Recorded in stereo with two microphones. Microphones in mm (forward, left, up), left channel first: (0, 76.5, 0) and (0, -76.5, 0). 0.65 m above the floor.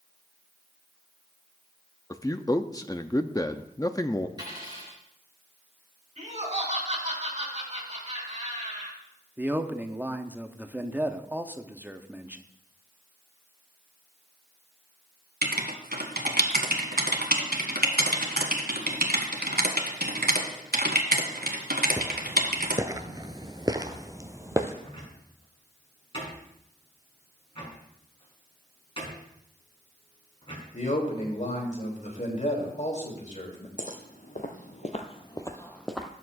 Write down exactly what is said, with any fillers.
A few oats and a good bed, nothing more. The opening lines of The Vendetta also deserve mention. The opening lines of The Vendetta also deserve mention.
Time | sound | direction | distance
2.1 | a man speaking | 25° left (ahead or behind) | 0.6 m
4.4 | a dropped coin | 25° right (ahead or behind) | 4.5 m
6.2 | laughter | 50° right (ahead or behind) | 4 m
9.4 | a man speaking | 10° right (ahead or behind) | 0.8 m
15.4 | writing | 80° right | 1.6 m
22.0 | footsteps | 10° right (ahead or behind) | 0.9 m
24.9 | a cupboard door | 35° left (ahead or behind) | 4 m
30.7 | a man speaking | 55° left (ahead or behind) | 2.5 m
33.8 | footsteps | 55° left (ahead or behind) | 1.6 m